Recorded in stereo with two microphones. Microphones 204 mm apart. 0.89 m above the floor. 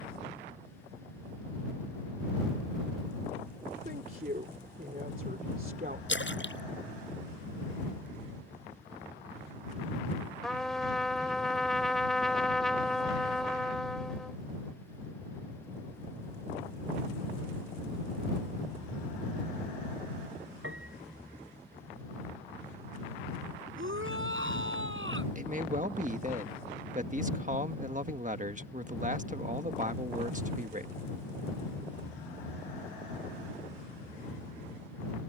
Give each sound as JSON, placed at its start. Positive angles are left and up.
{"t": 3.9, "sound": "a woman speaking", "side_deg": -45}
{"t": 6.1, "sound": "a splash", "side_deg": 65}
{"t": 10.4, "sound": "a trumpet", "side_deg": 0}
{"t": 20.6, "sound": "a piano", "side_deg": -75}
{"t": 23.8, "sound": "a shout", "side_deg": -80}
{"t": 25.4, "sound": "a man speaking", "side_deg": -40}